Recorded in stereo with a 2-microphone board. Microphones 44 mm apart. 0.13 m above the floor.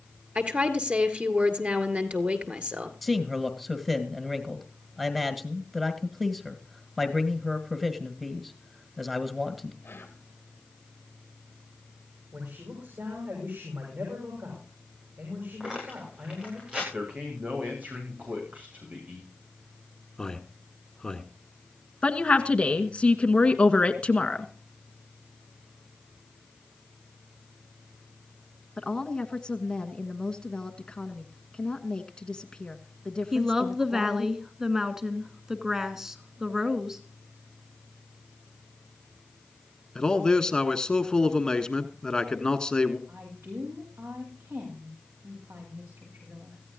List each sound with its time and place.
0.3 s a woman speaking: 35° right (ahead or behind), 2.0 m
3.0 s a man speaking: 5° right (ahead or behind), 1.6 m
9.8 s whispering: 60° left (ahead or behind), 4 m
12.3 s a man speaking: 65° right (ahead or behind), 8 m
15.6 s tearing paper: 20° right (ahead or behind), 9 m
16.9 s a man speaking: 40° right (ahead or behind), 8 m
20.2 s a man speaking: 15° left (ahead or behind), 1.5 m
22.0 s a woman speaking: 30° left (ahead or behind), 1.3 m
28.8 s a woman speaking: 20° left (ahead or behind), 1.3 m
33.3 s a woman speaking: 10° right (ahead or behind), 1.4 m
40.0 s a man speaking: 20° left (ahead or behind), 1.4 m
43.1 s a woman speaking: 85° right, 9.5 m